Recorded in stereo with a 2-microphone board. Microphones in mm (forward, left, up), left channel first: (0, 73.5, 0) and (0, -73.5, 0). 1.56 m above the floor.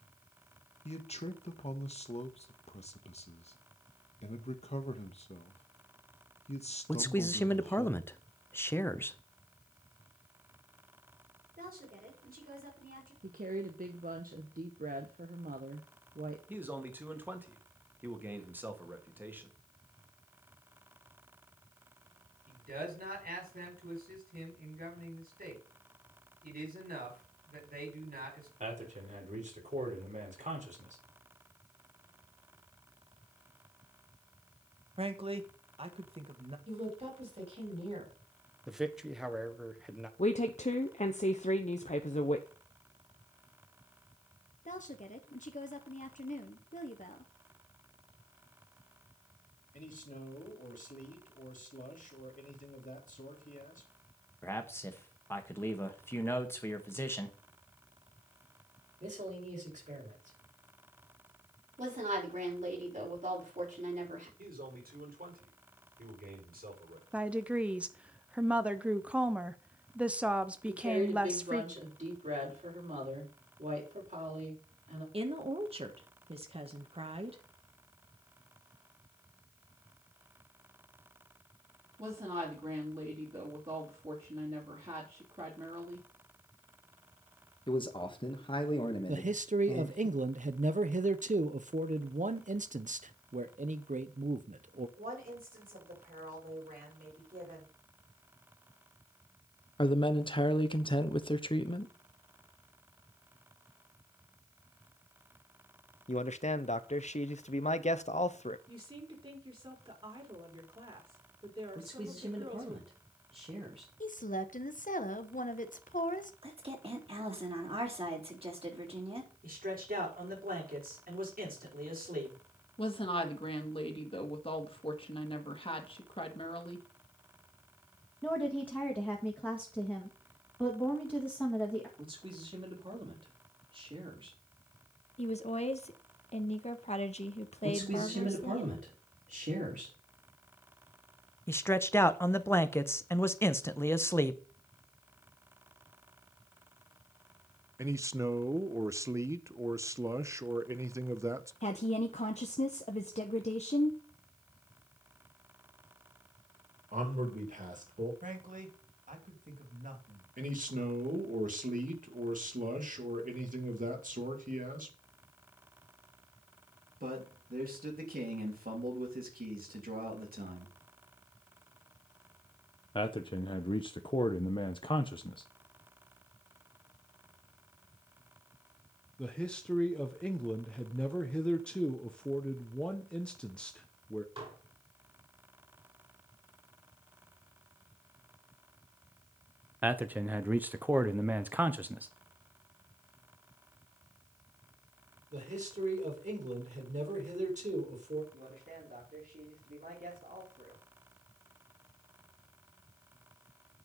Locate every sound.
0.8 s a man speaking: 45° left (ahead or behind), 1.3 m
6.9 s a man speaking: 15° left (ahead or behind), 0.7 m
11.6 s a woman speaking: 85° right, 5 m
13.2 s a woman speaking: 70° right (ahead or behind), 1.0 m
16.5 s a man speaking: 15° right (ahead or behind), 1.6 m
22.5 s a man speaking: 85° right, 4.5 m
28.6 s a man speaking: 55° right (ahead or behind), 4 m
35.0 s a man speaking: 40° right (ahead or behind), 1.5 m
36.7 s a woman speaking: 45° right (ahead or behind), 6 m
38.7 s a man speaking: 5° right (ahead or behind), 1.2 m
40.2 s a woman speaking: 50° left (ahead or behind), 0.7 m
44.6 s a woman speaking: 60° left (ahead or behind), 1.1 m
49.7 s a man speaking: 65° left (ahead or behind), 3 m
54.4 s a man speaking: 15° left (ahead or behind), 1.5 m
59.0 s a man speaking: 55° right (ahead or behind), 6 m
61.8 s a woman speaking: 55° right (ahead or behind), 5.5 m
64.4 s a man speaking: 85° right, 4.5 m
67.1 s a woman speaking: 10° right (ahead or behind), 0.8 m
70.7 s a woman speaking: 55° right (ahead or behind), 6 m
75.1 s a woman speaking: 40° right (ahead or behind), 1.2 m
82.0 s a woman speaking: 40° right (ahead or behind), 3.5 m
87.7 s a man speaking: 35° left (ahead or behind), 1.7 m
89.1 s a man speaking: 60° right (ahead or behind), 0.6 m
95.0 s a woman speaking: 80° right, 6 m
99.8 s a man speaking: 35° left (ahead or behind), 0.9 m
106.1 s a man speaking: 50° left (ahead or behind), 0.7 m
108.7 s a woman speaking: 35° right (ahead or behind), 3.5 m
111.8 s a man speaking: 40° right (ahead or behind), 2 m
114.0 s a woman speaking: 65° left (ahead or behind), 1.0 m
116.4 s a woman speaking: 40° right (ahead or behind), 4 m
119.4 s a man speaking: 80° right, 5.5 m
122.8 s a woman speaking: 40° left (ahead or behind), 1.8 m
128.2 s a woman speaking: 10° left (ahead or behind), 1.8 m
132.0 s a man speaking: 35° right (ahead or behind), 3 m
135.2 s a woman speaking: 50° left (ahead or behind), 1.1 m
137.6 s a man speaking: 75° right (ahead or behind), 2.5 m
141.5 s a man speaking: 15° left (ahead or behind), 0.7 m
147.8 s a man speaking: 20° right (ahead or behind), 0.6 m
151.6 s a woman speaking: 50° left (ahead or behind), 0.8 m
156.9 s a man speaking: 60° right (ahead or behind), 2.5 m
158.2 s a man speaking: 65° right (ahead or behind), 2.5 m
160.4 s a man speaking: 65° right (ahead or behind), 2 m
167.0 s a man speaking: 80° right, 3 m
172.9 s a man speaking: 35° left (ahead or behind), 0.6 m
179.2 s a man speaking: 5° left (ahead or behind), 0.9 m
184.4 s dishes clattering: 40° right (ahead or behind), 4 m
189.8 s a man speaking: 10° right (ahead or behind), 0.8 m
195.3 s a man speaking: 55° right (ahead or behind), 5 m
198.3 s a man speaking: 75° right (ahead or behind), 4.5 m